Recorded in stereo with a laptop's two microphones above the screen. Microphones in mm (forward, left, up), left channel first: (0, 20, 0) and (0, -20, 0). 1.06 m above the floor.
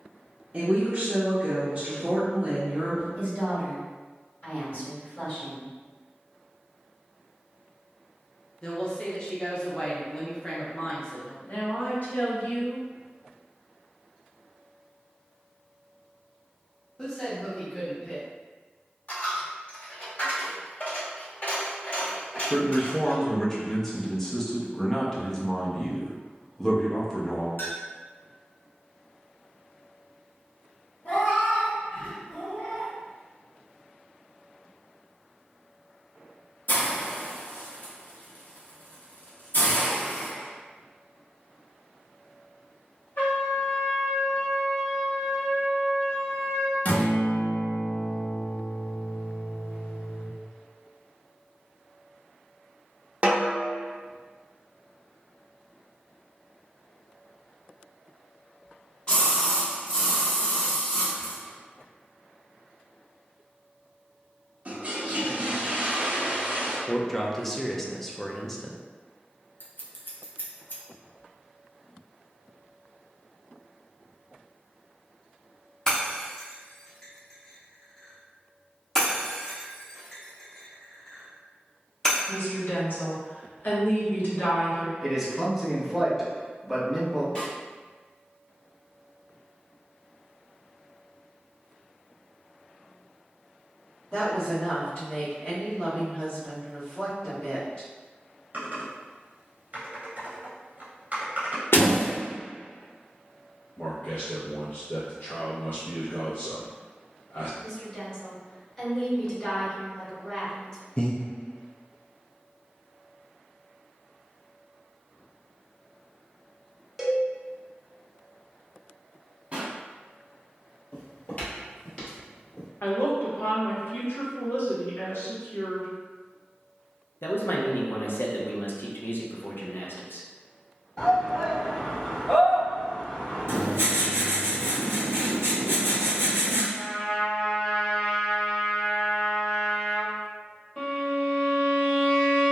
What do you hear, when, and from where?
0.5 s a woman speaking: 30° right (ahead or behind), 0.7 m
3.2 s a woman speaking: 45° left (ahead or behind), 1.9 m
8.6 s a woman speaking: 25° left (ahead or behind), 0.6 m
11.4 s a woman speaking: 40° left (ahead or behind), 0.9 m
17.0 s a man speaking: 15° left (ahead or behind), 0.7 m
19.1 s a dropped coin: 40° left (ahead or behind), 1.7 m
22.5 s a man speaking: 10° left (ahead or behind), 0.6 m
27.6 s a clink: 70° left (ahead or behind), 0.6 m
31.1 s a cat meowing: 50° left (ahead or behind), 1.7 m
36.7 s a hiss: 50° left (ahead or behind), 0.6 m
43.2 s a trumpet: 50° left (ahead or behind), 0.9 m
46.9 s a guitar: 40° left (ahead or behind), 0.6 m
53.2 s a snare drum: 35° right (ahead or behind), 0.6 m
59.1 s a splash: 25° left (ahead or behind), 0.9 m
64.7 s a toilet flushing: 35° right (ahead or behind), 0.7 m
66.9 s a man speaking: 5° left (ahead or behind), 0.5 m
69.6 s scissors: 60° left (ahead or behind), 0.6 m
75.9 s breaking glass: 20° left (ahead or behind), 0.6 m
82.3 s a woman speaking: 55° left (ahead or behind), 1.1 m
85.0 s a man speaking: 5° right (ahead or behind), 1.3 m
87.3 s a snare drum: 25° left (ahead or behind), 0.8 m
94.1 s a woman speaking: 25° left (ahead or behind), 1.2 m
98.5 s typing on a keyboard: 40° right (ahead or behind), 0.7 m
101.7 s a door slam: 75° left (ahead or behind), 0.7 m
103.8 s a man speaking: 50° left (ahead or behind), 0.6 m
107.6 s a woman speaking: 15° left (ahead or behind), 1.5 m
111.0 s breathing: 25° left (ahead or behind), 0.6 m
117.0 s a cowbell: 10° right (ahead or behind), 0.6 m
119.5 s a pop: 30° right (ahead or behind), 1.1 m
120.9 s footsteps: 45° left (ahead or behind), 1.3 m; by 122.7 s 5° left (ahead or behind), 1.4 m
122.8 s a woman speaking: 65° left (ahead or behind), 0.9 m
127.2 s a man speaking: 65° left (ahead or behind), 0.5 m
131.0 s a shout: 20° left (ahead or behind), 1.5 m
133.5 s writing: 70° right (ahead or behind), 0.7 m
136.7 s a trumpet: 20° left (ahead or behind), 1.5 m
140.8 s a violin: 10° left (ahead or behind), 0.9 m